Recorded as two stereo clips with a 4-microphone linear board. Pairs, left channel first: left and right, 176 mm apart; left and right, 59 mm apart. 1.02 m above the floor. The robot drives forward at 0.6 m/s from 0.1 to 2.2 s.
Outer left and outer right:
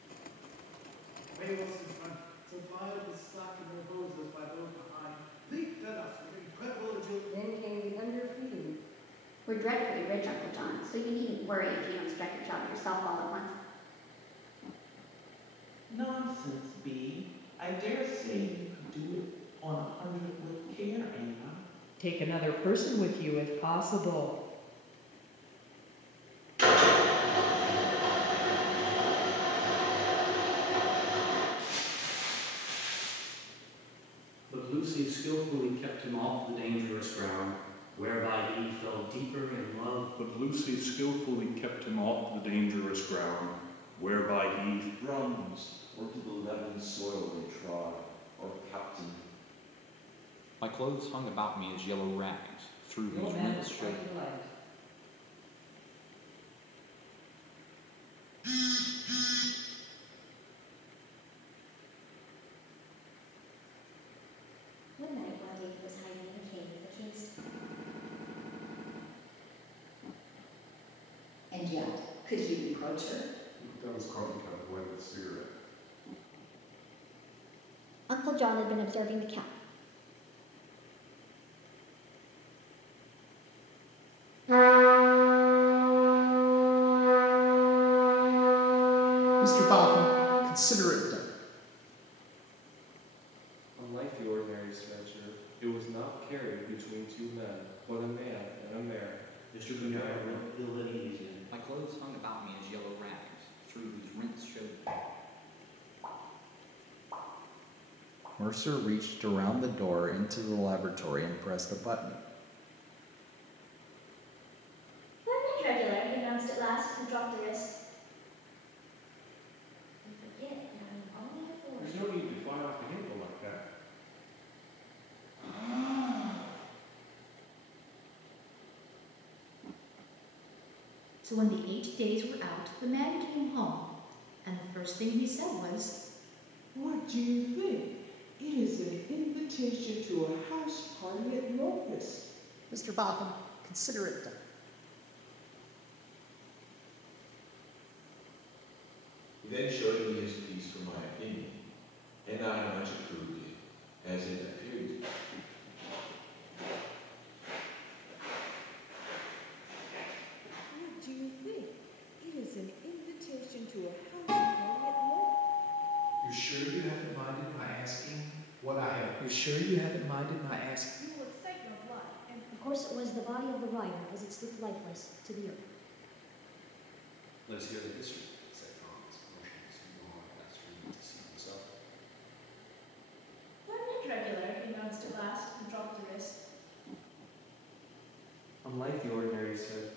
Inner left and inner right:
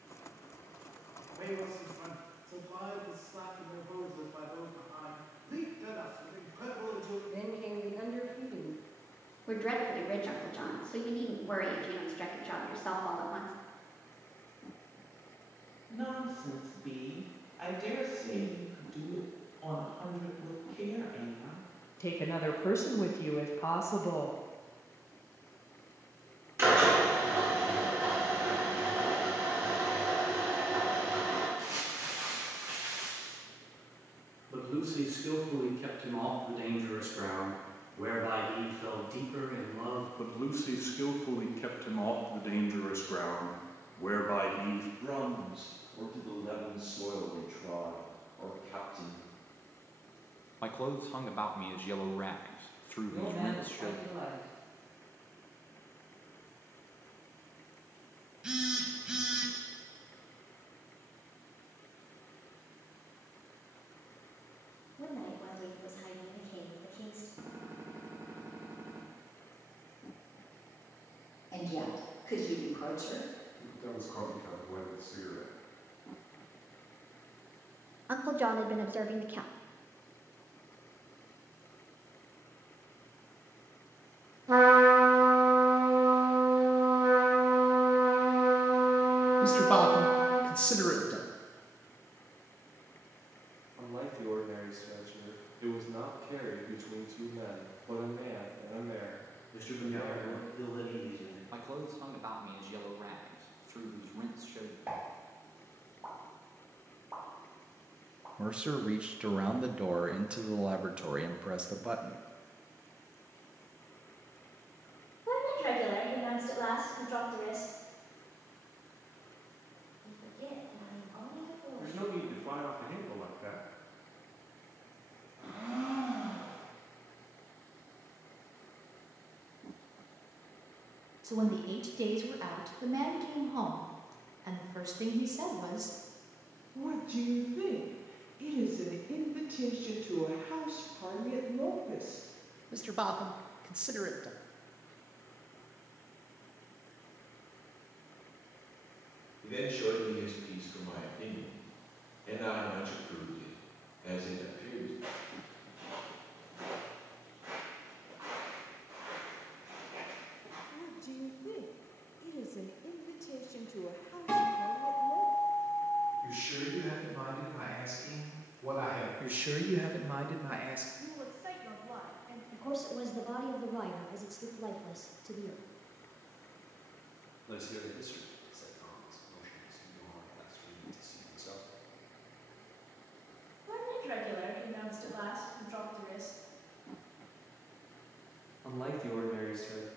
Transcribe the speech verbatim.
We're dreadfully rich, Uncle John, so you needn't worry if you don't strike a job yourself all at once. Nonsense, Bee. I dare say you could do it on a hundred with care, Anna. Take another person with you if possible. But Lucy skillfully kept him off the dangerous ground, whereby he fell deeper in love. But Lucy skillfully kept him off the dangerous ground, whereby he runs, or to the leaden soil they trod, or captain. My clothes hung about me as yellow rags, through whose rents showed. One night while David was hiding in a cave, the king's... And yet, could you reproach her? That was copycat of lighted cigarette. Uncle John had been observing the cat. Mister Falcon, consider it done. Unlike the ordinary stretcher, it was not carried between two men, but a man and a mare. Mister Benevolent killed uneasily. My clothes hung about me as yellow rags, through whose rents showed. Mercer reached around the door into the laboratory and pressed a button. What an irregular, he announced at last, and dropped the wrist. You forget that I am only a fool. There's no need to fire off the handle like that. So when the eight days were out, the man came home, and the first thing he said was, "What do you think? It is an invitation to a house party at Locust." Mister Falcon, consider it done. He then showed me his piece for my opinion, and I much approved it, as it appeared to me. What do you think? It is an invitation to a house party at Locust. You're sure you haven't minded my asking what I have? You're sure you haven't minded my asking? You will excite your blood, and of course it was the body of the rider as it slipped lifeless to the earth. Let us hear the history, said Franz, motionless to go on past her need to see himself. What an irregular, he announced at last, and dropped the wrist. Unlike the ordinary stretch.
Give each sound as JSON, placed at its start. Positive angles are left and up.
{"t": 1.2, "sound": "a man speaking", "side_deg": -75, "distance_m": 2.0}
{"t": 7.3, "sound": "a woman speaking", "side_deg": -20, "distance_m": 1.2}
{"t": 9.5, "sound": "a woman speaking", "side_deg": 15, "distance_m": 1.5}
{"t": 15.9, "sound": "a woman speaking", "side_deg": -5, "distance_m": 2.5}
{"t": 22.0, "sound": "a woman speaking", "side_deg": 45, "distance_m": 0.8}
{"t": 26.6, "sound": "a drill", "side_deg": -45, "distance_m": 1.9}
{"t": 31.6, "sound": "crumpling", "side_deg": -80, "distance_m": 3.0}
{"t": 34.5, "sound": "a man speaking", "side_deg": -60, "distance_m": 3.0}
{"t": 40.2, "sound": "a man speaking", "side_deg": 45, "distance_m": 0.9}
{"t": 45.0, "sound": "a man speaking", "side_deg": -10, "distance_m": 1.9}
{"t": 50.6, "sound": "a man speaking", "side_deg": 30, "distance_m": 0.5}
{"t": 53.1, "sound": "a man speaking", "side_deg": -55, "distance_m": 1.4}
{"t": 58.4, "sound": "a phone buzzing", "side_deg": -15, "distance_m": 0.8}
{"t": 65.0, "sound": "a woman speaking", "side_deg": 40, "distance_m": 1.7}
{"t": 67.4, "sound": "a gunshot", "side_deg": -40, "distance_m": 1.2}
{"t": 71.5, "sound": "a woman speaking", "side_deg": 60, "distance_m": 2.0}
{"t": 73.6, "sound": "a man speaking", "side_deg": 35, "distance_m": 2.5}
{"t": 78.1, "sound": "a woman speaking", "side_deg": -30, "distance_m": 0.5}
{"t": 84.5, "sound": "a trumpet", "side_deg": -65, "distance_m": 1.2}
{"t": 89.4, "sound": "a man speaking", "side_deg": 20, "distance_m": 0.8}
{"t": 93.8, "sound": "a man speaking", "side_deg": -75, "distance_m": 1.6}
{"t": 99.5, "sound": "a man speaking", "side_deg": 55, "distance_m": 2.5}
{"t": 101.5, "sound": "a man speaking", "side_deg": -60, "distance_m": 1.0}
{"t": 104.9, "sound": "a pop", "side_deg": -25, "distance_m": 1.6}
{"t": 108.4, "sound": "a man speaking", "side_deg": -20, "distance_m": 0.5}
{"t": 115.3, "sound": "a woman speaking", "side_deg": 60, "distance_m": 3.0}
{"t": 120.0, "sound": "a woman speaking", "side_deg": -80, "distance_m": 3.5}
{"t": 121.8, "sound": "a man speaking", "side_deg": -50, "distance_m": 1.6}
{"t": 125.4, "sound": "a blender", "side_deg": -30, "distance_m": 2.5}
{"t": 131.2, "sound": "a woman speaking", "side_deg": -70, "distance_m": 1.1}
{"t": 136.8, "sound": "a woman speaking", "side_deg": -30, "distance_m": 1.7}
{"t": 142.7, "sound": "a man speaking", "side_deg": -15, "distance_m": 0.6}
{"t": 149.4, "sound": "a man speaking", "side_deg": 30, "distance_m": 3.0}
{"t": 155.0, "sound": "footsteps", "side_deg": -40, "distance_m": 3.5}
{"t": 160.7, "sound": "a woman speaking", "side_deg": 50, "distance_m": 0.7}
{"t": 164.3, "sound": "a guitar", "side_deg": 25, "distance_m": 3.0}
{"t": 166.2, "sound": "a man speaking", "side_deg": -40, "distance_m": 3.5}
{"t": 169.2, "sound": "a man speaking", "side_deg": -30, "distance_m": 0.9}
{"t": 171.0, "sound": "a woman speaking", "side_deg": -50, "distance_m": 1.0}
{"t": 172.5, "sound": "a woman speaking", "side_deg": 0, "distance_m": 1.0}
{"t": 177.5, "sound": "a man speaking", "side_deg": 65, "distance_m": 1.4}
{"t": 183.7, "sound": "a woman speaking", "side_deg": -55, "distance_m": 1.7}
{"t": 188.6, "sound": "a man speaking", "side_deg": 10, "distance_m": 1.1}